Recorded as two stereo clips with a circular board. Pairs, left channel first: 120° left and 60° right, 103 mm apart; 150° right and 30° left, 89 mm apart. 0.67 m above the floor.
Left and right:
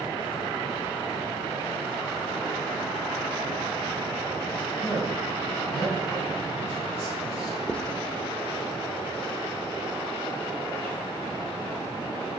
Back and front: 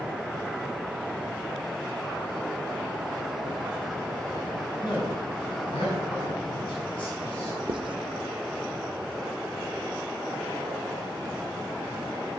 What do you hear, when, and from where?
4.8 s a man speaking: 175° right, 5 m
7.7 s writing: 40° left, 0.5 m